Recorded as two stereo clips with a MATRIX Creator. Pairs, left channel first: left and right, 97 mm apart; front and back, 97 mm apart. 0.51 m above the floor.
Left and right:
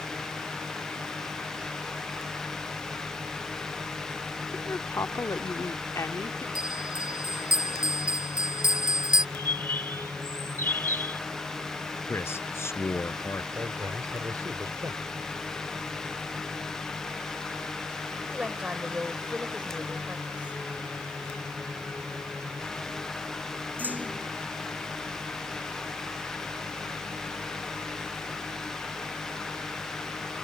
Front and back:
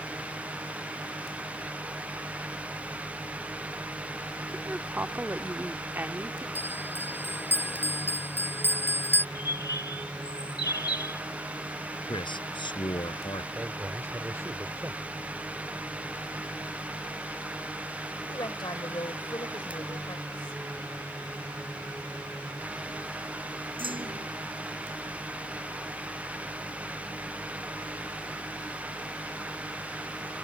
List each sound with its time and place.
4.5 s a woman speaking: 125° left
6.5 s a bell: 65° right
9.3 s a bird: 30° left
12.1 s a man speaking: 30° left
13.6 s a man speaking: 125° right
18.3 s a woman speaking: 15° right
23.8 s a clunk: 160° right